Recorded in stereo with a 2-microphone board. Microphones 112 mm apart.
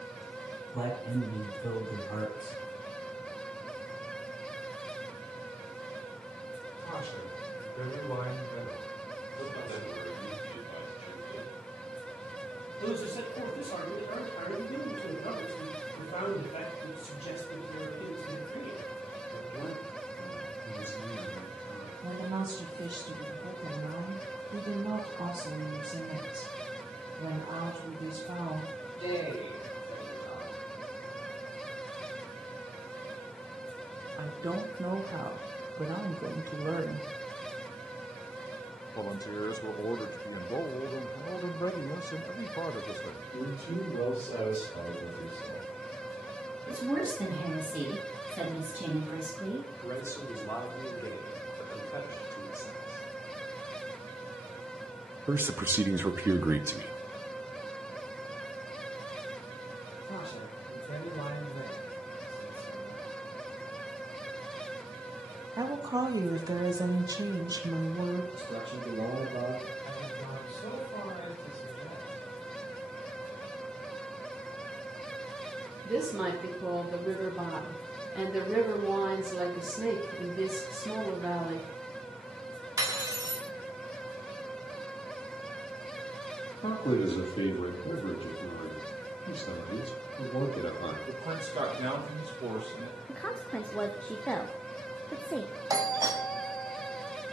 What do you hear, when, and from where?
0.7 s a man speaking: 40° left (ahead or behind), 4 m
6.8 s a man speaking: 30° left (ahead or behind), 4 m
9.4 s a man speaking: 60° left (ahead or behind), 3.5 m
12.8 s a man speaking: 75° left (ahead or behind), 3.5 m
19.3 s a man speaking: 20° left (ahead or behind), 3 m
22.0 s a woman speaking: 40° right (ahead or behind), 1.4 m
29.0 s a man speaking: 60° left (ahead or behind), 4 m
34.2 s a woman speaking: 25° right (ahead or behind), 1.1 m
39.0 s a man speaking: 35° left (ahead or behind), 0.6 m
43.3 s a man speaking: 80° left, 3 m
46.7 s a woman speaking: 10° right (ahead or behind), 2 m
49.8 s a man speaking: 25° left (ahead or behind), 1.8 m
55.3 s a man speaking: 20° right (ahead or behind), 0.6 m
60.0 s a man speaking: 70° left (ahead or behind), 1.5 m
65.6 s a woman speaking: 35° right (ahead or behind), 1.0 m
68.3 s a man speaking: 50° right (ahead or behind), 1.6 m
69.8 s a man speaking: 75° left (ahead or behind), 3 m
75.8 s a woman speaking: 5° right (ahead or behind), 1.2 m
82.8 s cutlery clinking: 30° right (ahead or behind), 1.7 m
86.6 s a man speaking: 60° left (ahead or behind), 1.6 m
91.1 s a man speaking: 60° right (ahead or behind), 1.8 m
93.1 s a woman speaking: 10° left (ahead or behind), 0.6 m
95.7 s a doorbell: 30° right (ahead or behind), 1.0 m